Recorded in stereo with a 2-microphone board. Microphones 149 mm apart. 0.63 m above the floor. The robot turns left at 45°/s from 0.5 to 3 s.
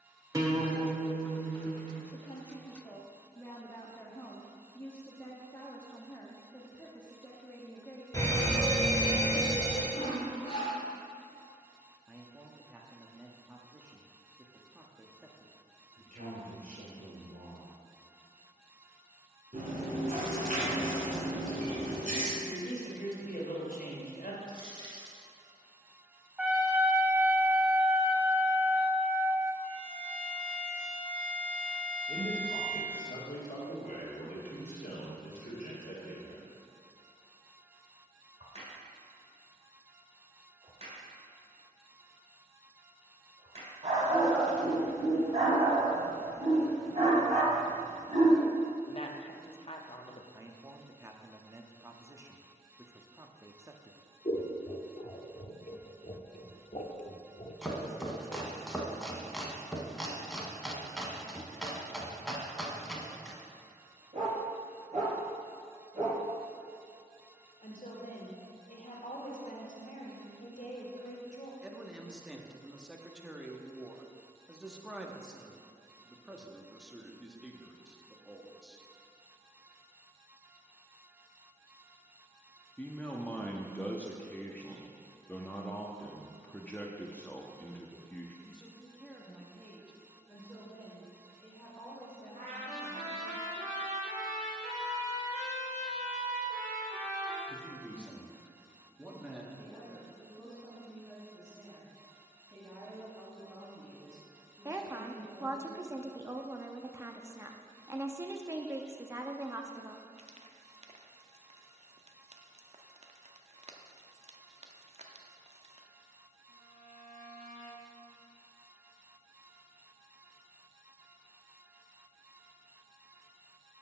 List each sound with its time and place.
0.3 s a guitar: 155° right, 1.3 m; by 2.0 s 135° left, 1.3 m
2.1 s a woman speaking: 60° left, 0.8 m; by 8.0 s 20° left, 0.8 m
8.1 s a fire alarm: 25° left (ahead or behind), 2 m
9.9 s sawing: 35° left (ahead or behind), 1.9 m
12.1 s a man speaking: 10° right (ahead or behind), 0.7 m
16.0 s a man speaking: 70° right (ahead or behind), 2.0 m
19.5 s chewing: 70° right (ahead or behind), 3 m
22.3 s a man speaking: 75° left (ahead or behind), 1.9 m
24.5 s crushing: 35° right (ahead or behind), 2.5 m
26.4 s a trumpet: 5° right (ahead or behind), 0.7 m
29.6 s a violin: 65° right (ahead or behind), 1.7 m
32.1 s a man speaking: 50° left (ahead or behind), 1.8 m
38.4 s a crack: 50° right (ahead or behind), 2.0 m
43.8 s a dog barking: 50° right (ahead or behind), 2 m
48.9 s a woman speaking: 40° left (ahead or behind), 0.7 m
50.3 s a man speaking: 20° right (ahead or behind), 0.7 m
54.2 s scissors: 55° left (ahead or behind), 0.7 m
57.6 s chopping: centre (ahead or behind), 1.2 m
64.1 s a dog barking: 55° right (ahead or behind), 2.5 m
67.6 s a woman speaking: 60° left (ahead or behind), 1.6 m
71.6 s a man speaking: 5° right (ahead or behind), 0.8 m
76.0 s a man speaking: 5° right (ahead or behind), 0.8 m
82.8 s a man speaking: 10° left (ahead or behind), 0.6 m
88.4 s a woman speaking: 5° left (ahead or behind), 0.8 m
90.3 s a woman speaking: 15° left (ahead or behind), 1.6 m
92.3 s a trumpet: 65° right (ahead or behind), 3 m
97.5 s a man speaking: 5° right (ahead or behind), 1.2 m
99.6 s a woman speaking: 15° right (ahead or behind), 3 m
104.7 s a woman speaking: 20° right (ahead or behind), 0.6 m
110.2 s frying: 45° right (ahead or behind), 0.6 m
116.5 s a violin: 75° right (ahead or behind), 2.5 m